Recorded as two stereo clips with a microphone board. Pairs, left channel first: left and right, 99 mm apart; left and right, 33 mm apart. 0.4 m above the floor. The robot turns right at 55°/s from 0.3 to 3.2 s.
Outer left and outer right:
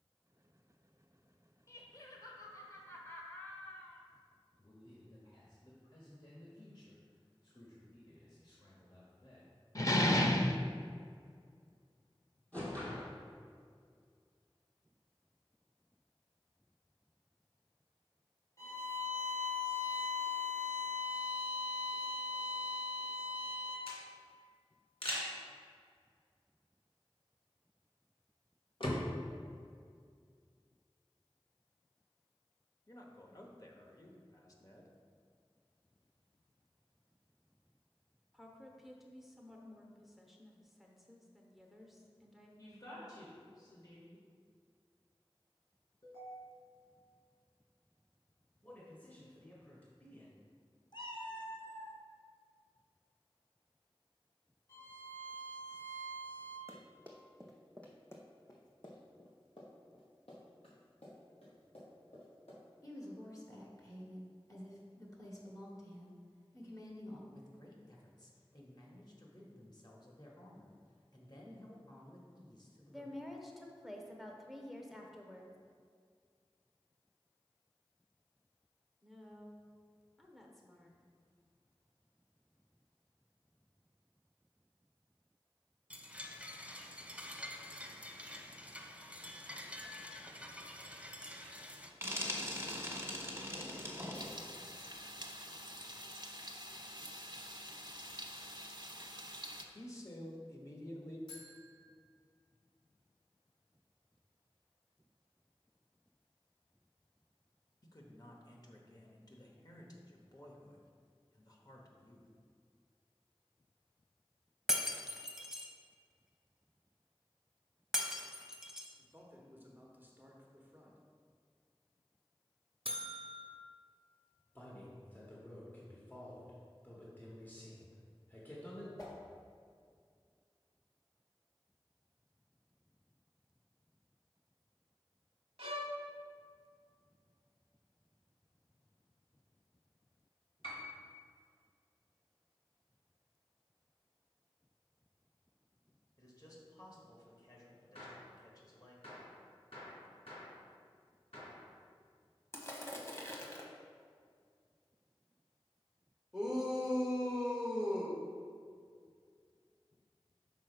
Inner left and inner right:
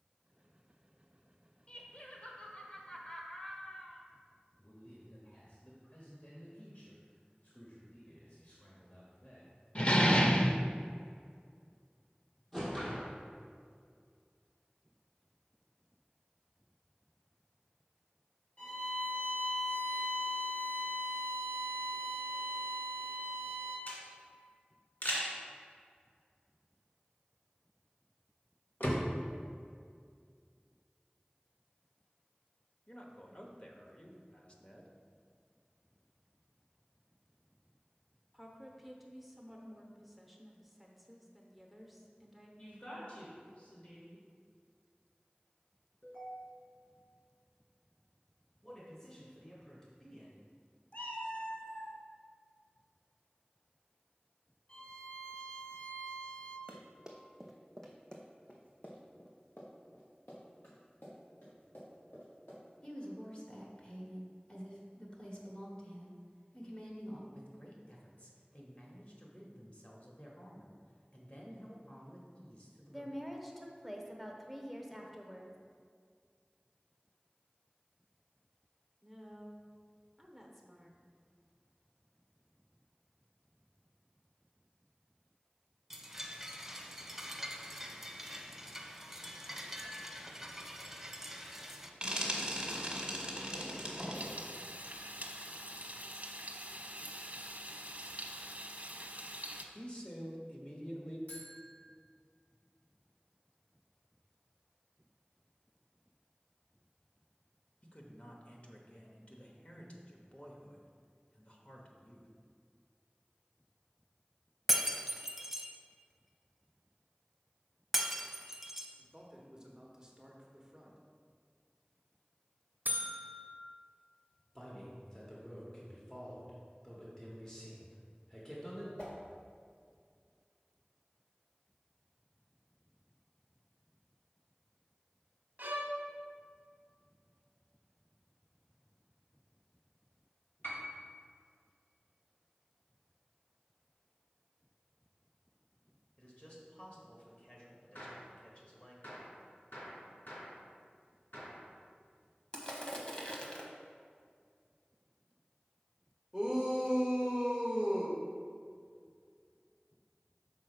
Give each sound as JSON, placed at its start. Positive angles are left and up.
{"t": 1.7, "sound": "laughter", "azimuth_deg": 60, "distance_m": 1.2}
{"t": 4.6, "sound": "a man speaking", "side_deg": 50, "distance_m": 1.2}
{"t": 9.8, "sound": "a door slam", "side_deg": 35, "distance_m": 0.5}
{"t": 12.5, "sound": "a whoosh", "side_deg": 15, "distance_m": 2.5}
{"t": 18.6, "sound": "a violin", "side_deg": 35, "distance_m": 1.9}
{"t": 23.9, "sound": "a camera shutter", "side_deg": 70, "distance_m": 2.0}
{"t": 28.8, "sound": "a door slam", "side_deg": 60, "distance_m": 1.1}
{"t": 32.9, "sound": "a man speaking", "side_deg": 35, "distance_m": 0.9}
{"t": 38.3, "sound": "a woman speaking", "side_deg": 0, "distance_m": 0.9}
{"t": 42.6, "sound": "a woman speaking", "side_deg": 40, "distance_m": 1.6}
{"t": 46.0, "sound": "a ringtone", "side_deg": 50, "distance_m": 2.0}
{"t": 48.6, "sound": "a man speaking", "side_deg": 25, "distance_m": 1.8}
{"t": 50.9, "sound": "a cat meowing", "side_deg": 55, "distance_m": 1.0}
{"t": 54.7, "sound": "a violin", "side_deg": 40, "distance_m": 1.8}
{"t": 56.7, "sound": "running footsteps", "side_deg": -30, "distance_m": 1.4}
{"t": 62.8, "sound": "a woman speaking", "side_deg": 35, "distance_m": 1.5}
{"t": 67.3, "sound": "a man speaking", "side_deg": 45, "distance_m": 1.4}
{"t": 72.9, "sound": "a woman speaking", "side_deg": 0, "distance_m": 0.9}
{"t": 79.0, "sound": "a woman speaking", "side_deg": 0, "distance_m": 0.9}
{"t": 85.9, "sound": "a chime", "side_deg": -10, "distance_m": 0.7}
{"t": 92.0, "sound": "frying", "side_deg": -25, "distance_m": 1.3}
{"t": 94.1, "sound": "frying", "side_deg": -50, "distance_m": 0.5}
{"t": 99.8, "sound": "a man speaking", "side_deg": 35, "distance_m": 1.1}
{"t": 101.3, "sound": "a buzzer", "side_deg": 55, "distance_m": 2.5}
{"t": 107.8, "sound": "a man speaking", "side_deg": 40, "distance_m": 1.0}
{"t": 114.7, "sound": "breaking glass", "side_deg": -5, "distance_m": 0.7}
{"t": 119.0, "sound": "a man speaking", "side_deg": -20, "distance_m": 1.0}
{"t": 122.8, "sound": "a buzzer", "side_deg": -80, "distance_m": 1.0}
{"t": 124.5, "sound": "a man speaking", "side_deg": 20, "distance_m": 1.4}
{"t": 129.0, "sound": "a whoosh", "side_deg": 40, "distance_m": 1.7}
{"t": 135.6, "sound": "a violin", "side_deg": -85, "distance_m": 0.8}
{"t": 140.6, "sound": "a piano", "side_deg": 60, "distance_m": 1.5}
{"t": 146.2, "sound": "a man speaking", "side_deg": 40, "distance_m": 1.5}
{"t": 147.9, "sound": "a gunshot", "side_deg": 80, "distance_m": 2.5}
{"t": 152.5, "sound": "crushing", "side_deg": 25, "distance_m": 1.0}
{"t": 156.3, "sound": "a shout", "side_deg": -5, "distance_m": 1.3}